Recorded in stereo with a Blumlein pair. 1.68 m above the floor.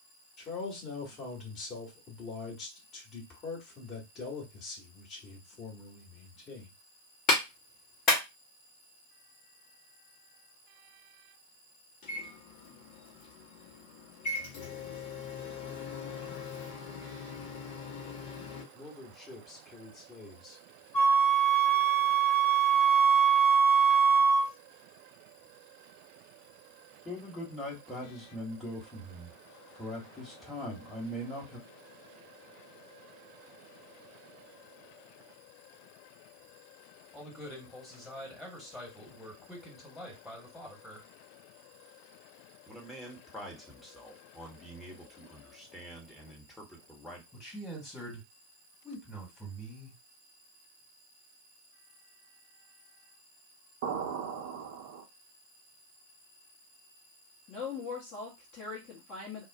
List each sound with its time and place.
0.4 s a man speaking: 30° left, 1.2 m
7.3 s a clap: 35° left, 1.0 m
12.0 s a microwave: 40° left, 1.1 m
18.7 s a man speaking: 20° left, 1.1 m
20.9 s a flute: 35° left, 1.3 m
27.1 s a man speaking: 5° left, 1.2 m
37.1 s a man speaking: 10° left, 1.4 m
42.7 s a man speaking: 10° left, 1.0 m
47.3 s a man speaking: 10° left, 1.5 m
53.8 s an explosion: 50° right, 0.6 m
57.5 s a woman speaking: 30° left, 0.9 m